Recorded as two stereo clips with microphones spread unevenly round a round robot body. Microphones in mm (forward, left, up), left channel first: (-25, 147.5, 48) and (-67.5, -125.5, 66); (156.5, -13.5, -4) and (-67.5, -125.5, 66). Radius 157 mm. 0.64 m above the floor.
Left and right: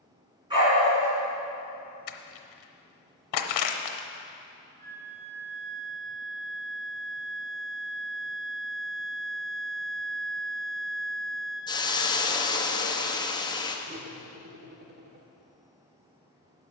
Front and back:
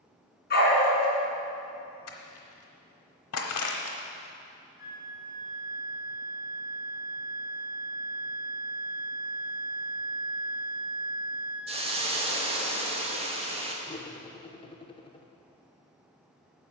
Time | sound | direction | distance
0.5 | a dog barking | 25° right | 3 m
2.1 | crushing | 75° left | 0.9 m
4.8 | a flute | 30° right | 3 m
11.7 | a hiss | 135° left | 0.9 m
13.9 | cutlery clinking | 40° right | 0.8 m